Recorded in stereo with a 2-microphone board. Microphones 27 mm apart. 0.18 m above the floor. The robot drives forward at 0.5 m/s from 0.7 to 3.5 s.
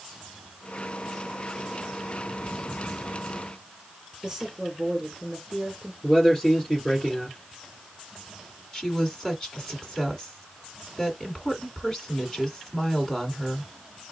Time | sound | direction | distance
4.2 | a woman speaking | 20° right (ahead or behind) | 2.5 m
6.0 | a man speaking | 15° left (ahead or behind) | 3 m
8.7 | a woman speaking | 15° left (ahead or behind) | 1.7 m